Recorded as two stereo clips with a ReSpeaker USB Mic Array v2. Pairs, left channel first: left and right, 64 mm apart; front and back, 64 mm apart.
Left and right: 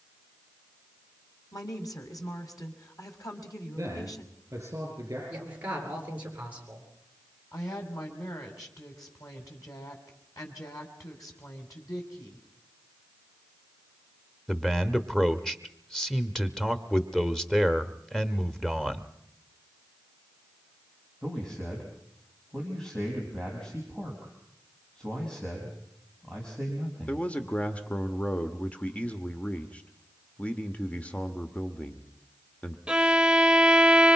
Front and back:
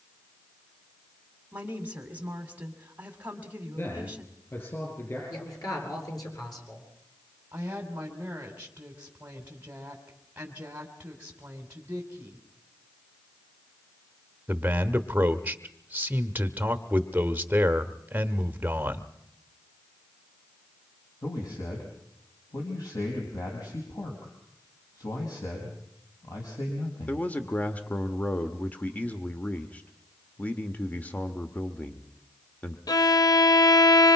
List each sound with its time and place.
1.5 s a woman speaking: 115° left, 2.5 m
3.8 s a man speaking: 50° right, 7 m
5.3 s a man speaking: 20° right, 8 m
7.5 s a woman speaking: 115° left, 3 m
14.5 s a man speaking: 165° left, 0.9 m
21.2 s a man speaking: 10° left, 3.5 m
27.1 s a man speaking: 40° left, 1.1 m
32.9 s a violin: 15° right, 0.5 m